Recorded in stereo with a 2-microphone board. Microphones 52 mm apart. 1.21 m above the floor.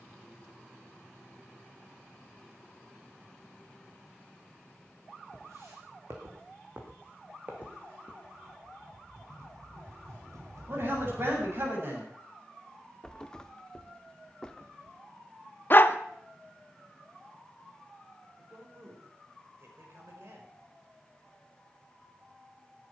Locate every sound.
5.3 s footsteps: 65° right (ahead or behind), 4 m; by 8.1 s 15° right (ahead or behind), 3 m
8.2 s a rattle: 80° right, 4 m
10.7 s a man speaking: 50° right (ahead or behind), 7.5 m
13.0 s a thud: 15° left (ahead or behind), 0.8 m
15.7 s a dog barking: 40° left (ahead or behind), 0.8 m
18.4 s a man speaking: 60° right (ahead or behind), 5 m